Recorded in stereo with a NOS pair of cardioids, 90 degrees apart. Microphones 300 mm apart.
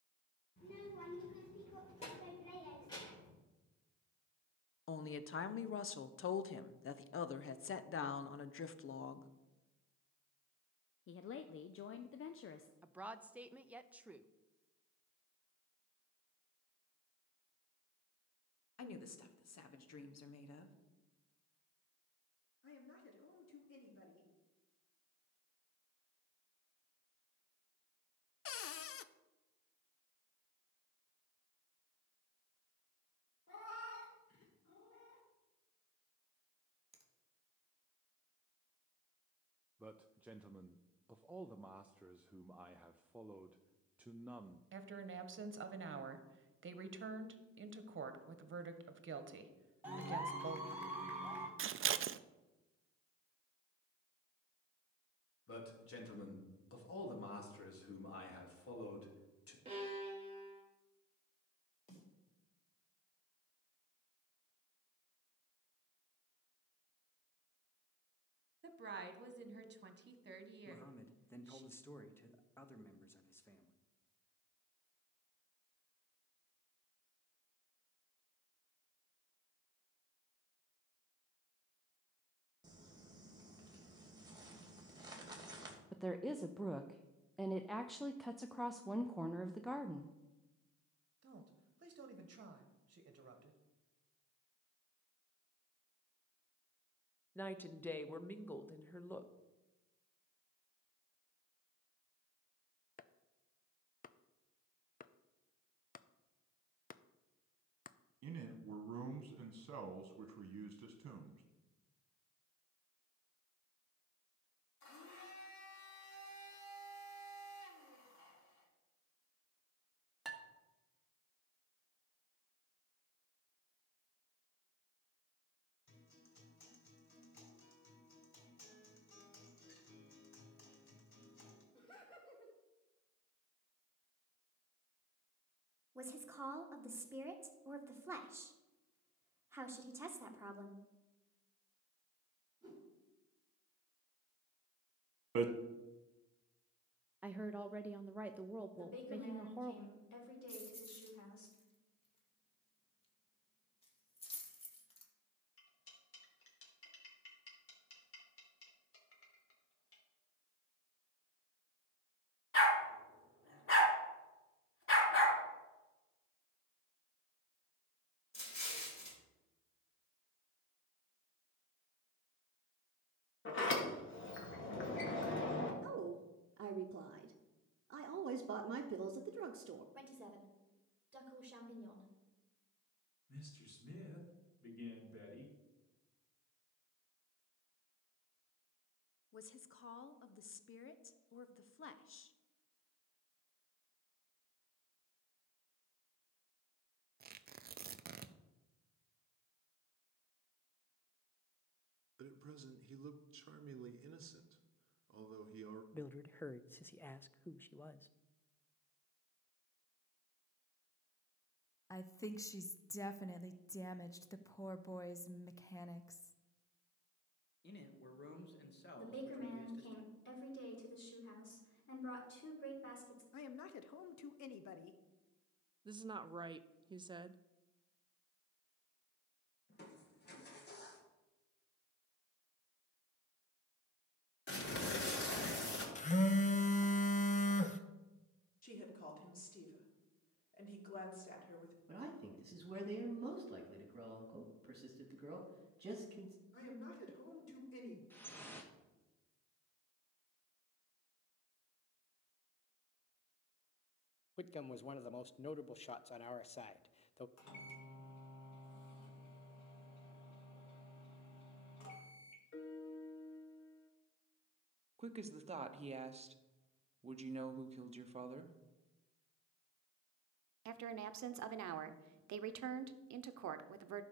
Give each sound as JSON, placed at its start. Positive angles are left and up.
{"t": 0.6, "sound": "a child speaking", "azimuth_deg": 35, "distance_m": 3.5}
{"t": 4.9, "sound": "a woman speaking", "azimuth_deg": 45, "distance_m": 0.9}
{"t": 11.1, "sound": "a woman speaking", "azimuth_deg": 45, "distance_m": 0.6}
{"t": 12.8, "sound": "a woman speaking", "azimuth_deg": -5, "distance_m": 0.6}
{"t": 18.8, "sound": "a woman speaking", "azimuth_deg": 60, "distance_m": 1.4}
{"t": 22.6, "sound": "a man speaking", "azimuth_deg": 45, "distance_m": 4.5}
{"t": 28.4, "sound": "a cupboard door", "azimuth_deg": 50, "distance_m": 0.6}
{"t": 33.5, "sound": "a cat meowing", "azimuth_deg": 55, "distance_m": 3.5}
{"t": 36.9, "sound": "a finger snap", "azimuth_deg": -20, "distance_m": 2.5}
{"t": 39.8, "sound": "a man speaking", "azimuth_deg": -5, "distance_m": 0.5}
{"t": 44.7, "sound": "a woman speaking", "azimuth_deg": -40, "distance_m": 1.4}
{"t": 49.8, "sound": "a clap", "azimuth_deg": -5, "distance_m": 4.0}
{"t": 51.6, "sound": "scissors", "azimuth_deg": -45, "distance_m": 0.6}
{"t": 55.5, "sound": "a man speaking", "azimuth_deg": 50, "distance_m": 3.5}
{"t": 59.6, "sound": "a violin", "azimuth_deg": -20, "distance_m": 3.0}
{"t": 61.9, "sound": "a snare drum", "azimuth_deg": 25, "distance_m": 4.5}
{"t": 68.6, "sound": "a woman speaking", "azimuth_deg": -35, "distance_m": 1.7}
{"t": 70.7, "sound": "a man speaking", "azimuth_deg": 10, "distance_m": 1.3}
{"t": 82.6, "sound": "crumpling", "azimuth_deg": -15, "distance_m": 2.5}
{"t": 85.9, "sound": "a woman speaking", "azimuth_deg": 0, "distance_m": 0.6}
{"t": 91.2, "sound": "a man speaking", "azimuth_deg": -40, "distance_m": 1.4}
{"t": 97.3, "sound": "a woman speaking", "azimuth_deg": 5, "distance_m": 0.9}
{"t": 103.0, "sound": "chopping", "azimuth_deg": 30, "distance_m": 0.5}
{"t": 108.2, "sound": "a man speaking", "azimuth_deg": -55, "distance_m": 1.3}
{"t": 114.8, "sound": "a blender", "azimuth_deg": 70, "distance_m": 3.5}
{"t": 120.2, "sound": "dishes clattering", "azimuth_deg": 0, "distance_m": 2.5}
{"t": 125.9, "sound": "a guitar", "azimuth_deg": 45, "distance_m": 5.5}
{"t": 131.7, "sound": "laughter", "azimuth_deg": 20, "distance_m": 4.0}
{"t": 135.9, "sound": "a woman speaking", "azimuth_deg": -10, "distance_m": 1.8}
{"t": 142.6, "sound": "a whoosh", "azimuth_deg": -15, "distance_m": 3.5}
{"t": 145.3, "sound": "hammering", "azimuth_deg": -55, "distance_m": 1.4}
{"t": 147.2, "sound": "a woman speaking", "azimuth_deg": -5, "distance_m": 0.6}
{"t": 148.8, "sound": "a woman speaking", "azimuth_deg": 70, "distance_m": 4.0}
{"t": 150.5, "sound": "keys jangling", "azimuth_deg": 20, "distance_m": 2.0}
{"t": 155.6, "sound": "cutlery clinking", "azimuth_deg": 50, "distance_m": 3.5}
{"t": 162.5, "sound": "a dog barking", "azimuth_deg": 45, "distance_m": 5.0}
{"t": 168.3, "sound": "an explosion", "azimuth_deg": 25, "distance_m": 4.0}
{"t": 173.4, "sound": "a sliding door", "azimuth_deg": 40, "distance_m": 2.5}
{"t": 175.8, "sound": "a woman speaking", "azimuth_deg": -45, "distance_m": 1.0}
{"t": 179.9, "sound": "a woman speaking", "azimuth_deg": -5, "distance_m": 3.0}
{"t": 183.3, "sound": "a man speaking", "azimuth_deg": 35, "distance_m": 5.0}
{"t": 189.3, "sound": "a woman speaking", "azimuth_deg": 45, "distance_m": 1.0}
{"t": 197.2, "sound": "tearing paper", "azimuth_deg": -30, "distance_m": 0.6}
{"t": 202.2, "sound": "a man speaking", "azimuth_deg": -45, "distance_m": 1.0}
{"t": 205.9, "sound": "a man speaking", "azimuth_deg": 5, "distance_m": 0.5}
{"t": 211.9, "sound": "a woman speaking", "azimuth_deg": 10, "distance_m": 0.8}
{"t": 217.6, "sound": "a man speaking", "azimuth_deg": 35, "distance_m": 2.0}
{"t": 219.0, "sound": "a woman speaking", "azimuth_deg": 40, "distance_m": 4.5}
{"t": 223.3, "sound": "a man speaking", "azimuth_deg": 70, "distance_m": 0.9}
{"t": 225.8, "sound": "a woman speaking", "azimuth_deg": -15, "distance_m": 0.6}
{"t": 229.7, "sound": "crushing", "azimuth_deg": 35, "distance_m": 2.0}
{"t": 234.5, "sound": "crumpling", "azimuth_deg": 40, "distance_m": 5.0}
{"t": 235.9, "sound": "a phone buzzing", "azimuth_deg": 25, "distance_m": 0.9}
{"t": 238.6, "sound": "a woman speaking", "azimuth_deg": 30, "distance_m": 3.5}
{"t": 241.9, "sound": "a man speaking", "azimuth_deg": -20, "distance_m": 2.5}
{"t": 246.5, "sound": "a man speaking", "azimuth_deg": 45, "distance_m": 5.0}
{"t": 248.1, "sound": "dripping", "azimuth_deg": 5, "distance_m": 1.8}
{"t": 254.4, "sound": "a man speaking", "azimuth_deg": 20, "distance_m": 0.5}
{"t": 257.4, "sound": "a microwave", "azimuth_deg": 70, "distance_m": 2.5}
{"t": 262.5, "sound": "a piano", "azimuth_deg": 40, "distance_m": 1.2}
{"t": 265.0, "sound": "a woman speaking", "azimuth_deg": -20, "distance_m": 1.1}
{"t": 270.6, "sound": "a woman speaking", "azimuth_deg": -70, "distance_m": 0.9}